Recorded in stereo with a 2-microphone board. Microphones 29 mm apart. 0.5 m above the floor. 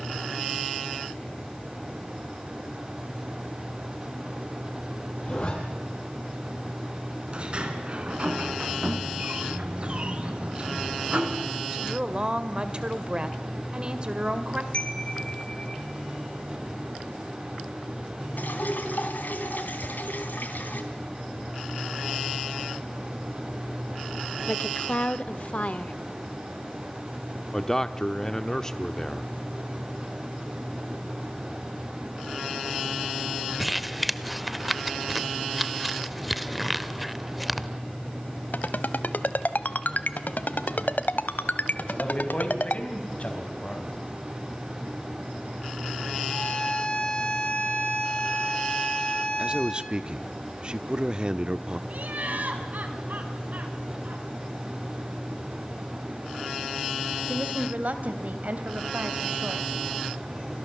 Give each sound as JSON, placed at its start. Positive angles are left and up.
{"t": 5.2, "sound": "a zipper", "side_deg": 40, "distance_m": 8.0}
{"t": 7.3, "sound": "a sliding door", "side_deg": -40, "distance_m": 2.5}
{"t": 11.7, "sound": "a woman speaking", "side_deg": -35, "distance_m": 2.0}
{"t": 14.7, "sound": "a chime", "side_deg": 45, "distance_m": 4.0}
{"t": 18.4, "sound": "dripping", "side_deg": 80, "distance_m": 2.5}
{"t": 19.8, "sound": "a whoosh", "side_deg": -60, "distance_m": 3.0}
{"t": 24.5, "sound": "a woman speaking", "side_deg": 45, "distance_m": 1.0}
{"t": 27.5, "sound": "a man speaking", "side_deg": 15, "distance_m": 0.9}
{"t": 33.6, "sound": "crumpling", "side_deg": -5, "distance_m": 0.7}
{"t": 38.5, "sound": "a ringtone", "side_deg": 65, "distance_m": 1.0}
{"t": 41.8, "sound": "a man speaking", "side_deg": 45, "distance_m": 4.0}
{"t": 46.3, "sound": "a violin", "side_deg": 45, "distance_m": 4.5}
{"t": 49.4, "sound": "a man speaking", "side_deg": -30, "distance_m": 0.9}
{"t": 51.9, "sound": "laughter", "side_deg": -65, "distance_m": 3.5}
{"t": 57.3, "sound": "a woman speaking", "side_deg": -55, "distance_m": 2.5}